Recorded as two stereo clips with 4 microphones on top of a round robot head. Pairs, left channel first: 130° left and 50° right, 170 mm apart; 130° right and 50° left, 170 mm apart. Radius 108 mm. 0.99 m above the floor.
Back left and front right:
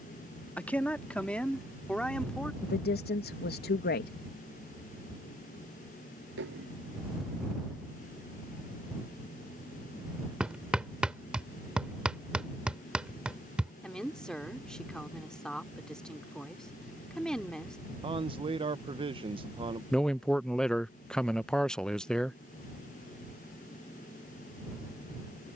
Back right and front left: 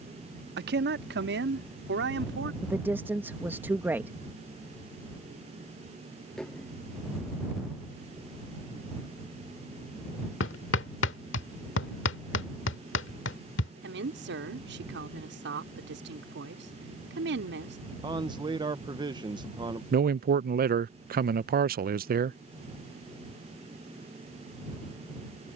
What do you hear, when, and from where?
0.6 s a man speaking: 50° left; by 2.5 s 45° left
2.6 s a woman speaking: 125° left
6.4 s dishes clattering: 45° right
10.4 s hammering: 130° right
13.8 s a woman speaking: 45° left
18.0 s a man speaking: 5° right
19.9 s a man speaking: 45° left